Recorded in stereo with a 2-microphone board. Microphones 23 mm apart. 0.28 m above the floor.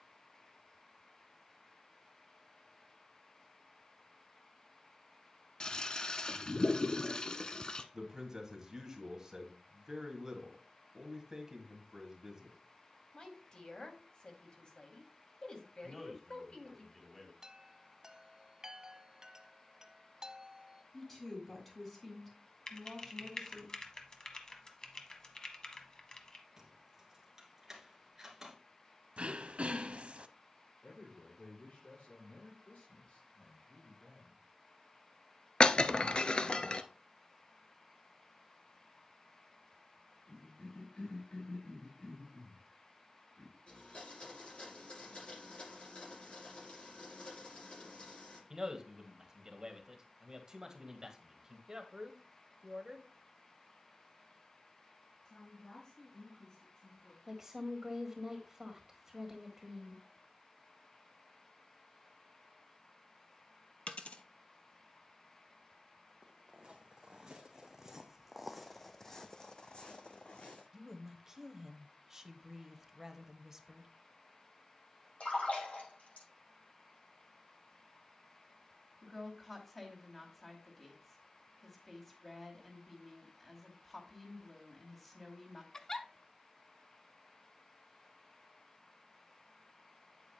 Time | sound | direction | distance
5.6 | a toilet flushing | 35° left (ahead or behind) | 0.6 m
7.9 | a man speaking | 20° right (ahead or behind) | 2.0 m
13.1 | a woman speaking | 40° left (ahead or behind) | 1.9 m
15.8 | a man speaking | 15° left (ahead or behind) | 2.5 m
17.4 | a chime | 30° right (ahead or behind) | 0.7 m
20.9 | a woman speaking | 10° left (ahead or behind) | 3 m
22.7 | typing on a keyboard | 30° left (ahead or behind) | 1.1 m
26.6 | keys jangling | 15° right (ahead or behind) | 2.5 m
29.2 | throat clearing | 60° right (ahead or behind) | 0.5 m
30.8 | a man speaking | 80° left | 5.5 m
35.6 | breaking glass | 45° left (ahead or behind) | 0.6 m
40.3 | a cough | 45° left (ahead or behind) | 4.5 m
43.7 | a blender | 55° left (ahead or behind) | 6.5 m
48.5 | a man speaking | 30° right (ahead or behind) | 1.4 m
51.7 | a woman speaking | 25° right (ahead or behind) | 0.9 m
55.2 | a woman speaking | 35° left (ahead or behind) | 3 m
57.3 | a woman speaking | 20° right (ahead or behind) | 1.5 m
63.9 | a dropped coin | 60° left (ahead or behind) | 0.8 m
66.2 | footsteps | 45° right (ahead or behind) | 1.9 m
70.7 | a woman speaking | 20° right (ahead or behind) | 1.0 m
75.2 | a splash | 70° left (ahead or behind) | 7 m
79.0 | a woman speaking | 10° left (ahead or behind) | 2 m
85.7 | a giggle | 25° left (ahead or behind) | 0.6 m